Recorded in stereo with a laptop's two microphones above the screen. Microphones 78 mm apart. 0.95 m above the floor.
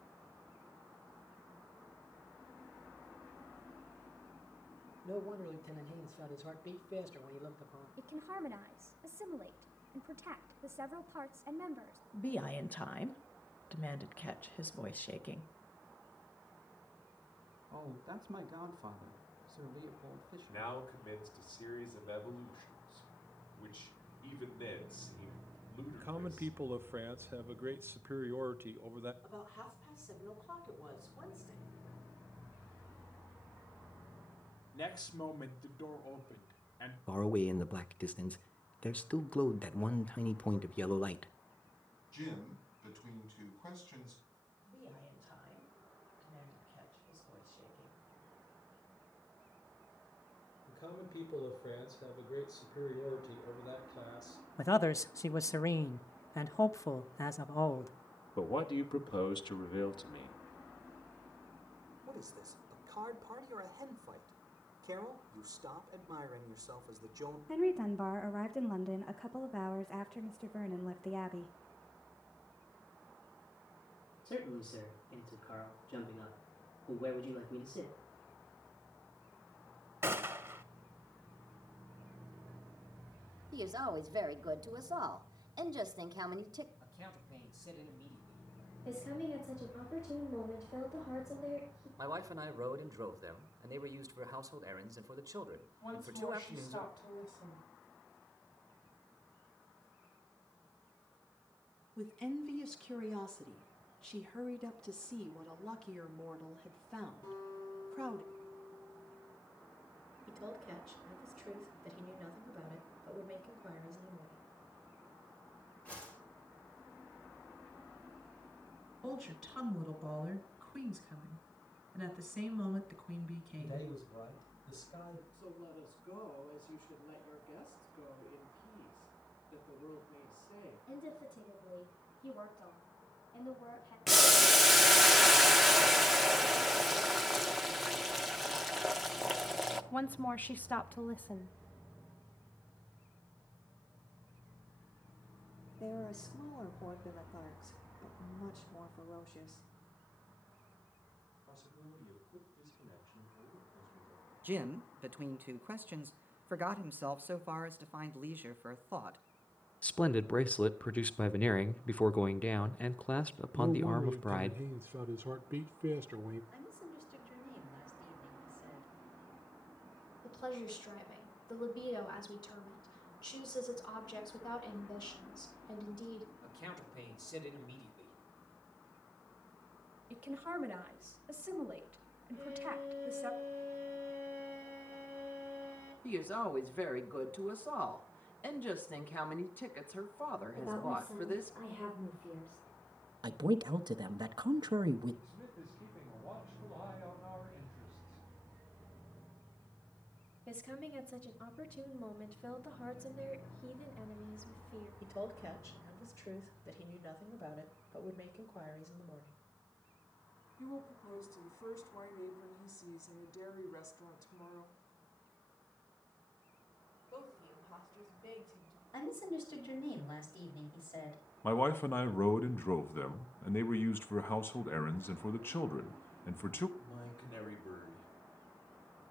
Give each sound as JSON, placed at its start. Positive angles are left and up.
{"t": 5.0, "sound": "a man speaking", "side_deg": 40, "distance_m": 2.5}
{"t": 8.0, "sound": "a woman speaking", "side_deg": -35, "distance_m": 0.7}
{"t": 12.1, "sound": "a woman speaking", "side_deg": 20, "distance_m": 0.7}
{"t": 17.7, "sound": "a man speaking", "side_deg": -65, "distance_m": 1.3}
{"t": 20.5, "sound": "a man speaking", "side_deg": 80, "distance_m": 3.0}
{"t": 25.9, "sound": "a man speaking", "side_deg": -30, "distance_m": 0.6}
{"t": 29.2, "sound": "a woman speaking", "side_deg": 30, "distance_m": 6.5}
{"t": 34.7, "sound": "a man speaking", "side_deg": 60, "distance_m": 1.8}
{"t": 37.1, "sound": "a man speaking", "side_deg": 20, "distance_m": 0.7}
{"t": 42.1, "sound": "a man speaking", "side_deg": 55, "distance_m": 6.0}
{"t": 44.6, "sound": "a woman speaking", "side_deg": 25, "distance_m": 5.5}
{"t": 50.7, "sound": "a man speaking", "side_deg": 60, "distance_m": 4.0}
{"t": 54.6, "sound": "a man speaking", "side_deg": 45, "distance_m": 0.6}
{"t": 58.4, "sound": "a man speaking", "side_deg": 75, "distance_m": 1.1}
{"t": 62.1, "sound": "a man speaking", "side_deg": -55, "distance_m": 1.2}
{"t": 67.5, "sound": "a woman speaking", "side_deg": 5, "distance_m": 0.6}
{"t": 74.2, "sound": "a man speaking", "side_deg": 75, "distance_m": 2.5}
{"t": 80.0, "sound": "a gunshot", "side_deg": -30, "distance_m": 0.8}
{"t": 83.5, "sound": "a woman speaking", "side_deg": -60, "distance_m": 1.0}
{"t": 86.8, "sound": "a man speaking", "side_deg": 50, "distance_m": 4.5}
{"t": 88.8, "sound": "a woman speaking", "side_deg": 40, "distance_m": 3.5}
{"t": 92.0, "sound": "a man speaking", "side_deg": -50, "distance_m": 1.2}
{"t": 95.8, "sound": "a woman speaking", "side_deg": 85, "distance_m": 6.5}
{"t": 102.0, "sound": "a woman speaking", "side_deg": 10, "distance_m": 1.5}
{"t": 107.2, "sound": "a guitar", "side_deg": 80, "distance_m": 6.5}
{"t": 110.3, "sound": "a woman speaking", "side_deg": 5, "distance_m": 4.0}
{"t": 115.8, "sound": "a whoosh", "side_deg": 15, "distance_m": 1.7}
{"t": 119.0, "sound": "a woman speaking", "side_deg": 5, "distance_m": 3.5}
{"t": 123.6, "sound": "a man speaking", "side_deg": 80, "distance_m": 6.5}
{"t": 125.3, "sound": "a woman speaking", "side_deg": 75, "distance_m": 6.5}
{"t": 130.9, "sound": "a woman speaking", "side_deg": 65, "distance_m": 6.0}
{"t": 134.1, "sound": "boiling", "side_deg": 0, "distance_m": 0.6}
{"t": 139.9, "sound": "a woman speaking", "side_deg": 20, "distance_m": 0.6}
{"t": 145.8, "sound": "a woman speaking", "side_deg": 50, "distance_m": 1.0}
{"t": 151.5, "sound": "a man speaking", "side_deg": 50, "distance_m": 8.5}
{"t": 154.4, "sound": "a man speaking", "side_deg": -25, "distance_m": 0.6}
{"t": 159.8, "sound": "a man speaking", "side_deg": 20, "distance_m": 0.7}
{"t": 163.6, "sound": "a man speaking", "side_deg": -30, "distance_m": 0.6}
{"t": 166.5, "sound": "a woman speaking", "side_deg": 10, "distance_m": 2.5}
{"t": 170.2, "sound": "a woman speaking", "side_deg": 65, "distance_m": 4.0}
{"t": 176.4, "sound": "a man speaking", "side_deg": 55, "distance_m": 3.0}
{"t": 180.1, "sound": "a woman speaking", "side_deg": -20, "distance_m": 1.6}
{"t": 182.3, "sound": "a violin", "side_deg": 35, "distance_m": 2.0}
{"t": 186.0, "sound": "a woman speaking", "side_deg": 25, "distance_m": 1.3}
{"t": 190.5, "sound": "a woman speaking", "side_deg": 20, "distance_m": 2.5}
{"t": 193.2, "sound": "a man speaking", "side_deg": -70, "distance_m": 0.6}
{"t": 195.2, "sound": "a man speaking", "side_deg": 35, "distance_m": 4.0}
{"t": 200.5, "sound": "a woman speaking", "side_deg": 15, "distance_m": 1.7}
{"t": 205.0, "sound": "a woman speaking", "side_deg": 40, "distance_m": 3.0}
{"t": 210.6, "sound": "a woman speaking", "side_deg": 55, "distance_m": 2.5}
{"t": 217.1, "sound": "a woman speaking", "side_deg": 55, "distance_m": 5.0}
{"t": 218.9, "sound": "a woman speaking", "side_deg": 80, "distance_m": 5.0}
{"t": 221.4, "sound": "a man speaking", "side_deg": 30, "distance_m": 0.7}
{"t": 226.8, "sound": "a man speaking", "side_deg": 75, "distance_m": 3.5}